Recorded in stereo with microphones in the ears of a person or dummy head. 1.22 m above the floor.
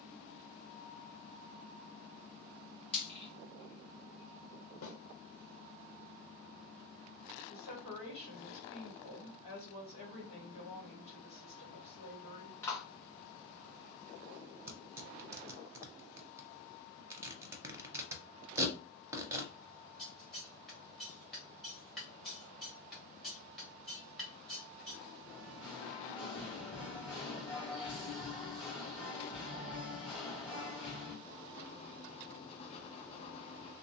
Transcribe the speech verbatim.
The separation was painful, as was everything belonging to the system of slavery.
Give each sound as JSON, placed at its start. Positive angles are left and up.
{"t": 2.9, "sound": "frying", "side_deg": 30, "distance_m": 0.9}
{"t": 4.8, "sound": "a snare drum", "side_deg": 90, "distance_m": 0.7}
{"t": 7.5, "sound": "a woman speaking", "side_deg": 40, "distance_m": 2.0}
{"t": 12.6, "sound": "a clap", "side_deg": 15, "distance_m": 1.1}
{"t": 14.7, "sound": "tearing paper", "side_deg": -15, "distance_m": 0.6}
{"t": 20.0, "sound": "scissors", "side_deg": 0, "distance_m": 1.4}
{"t": 25.2, "sound": "singing", "side_deg": 35, "distance_m": 2.0}
{"t": 31.2, "sound": "writing", "side_deg": 25, "distance_m": 0.6}